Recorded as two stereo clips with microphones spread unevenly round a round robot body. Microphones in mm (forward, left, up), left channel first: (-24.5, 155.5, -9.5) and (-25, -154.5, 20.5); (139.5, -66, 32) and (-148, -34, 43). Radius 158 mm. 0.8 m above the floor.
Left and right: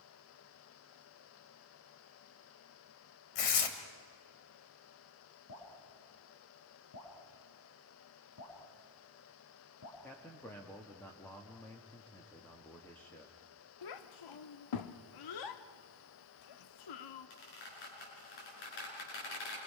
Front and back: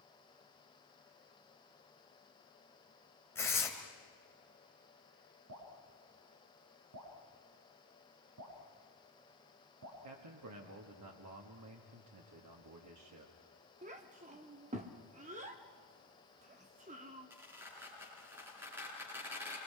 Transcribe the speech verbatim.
Captain Bramble did not long remain contented on board his ship.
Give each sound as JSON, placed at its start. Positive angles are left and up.
{"t": 3.4, "sound": "tearing paper", "azimuth_deg": 75, "distance_m": 2.0}
{"t": 5.5, "sound": "dripping", "azimuth_deg": 130, "distance_m": 4.5}
{"t": 10.0, "sound": "a man speaking", "azimuth_deg": 170, "distance_m": 1.8}
{"t": 13.8, "sound": "a child speaking", "azimuth_deg": 105, "distance_m": 1.1}
{"t": 17.3, "sound": "a squeak", "azimuth_deg": 90, "distance_m": 7.5}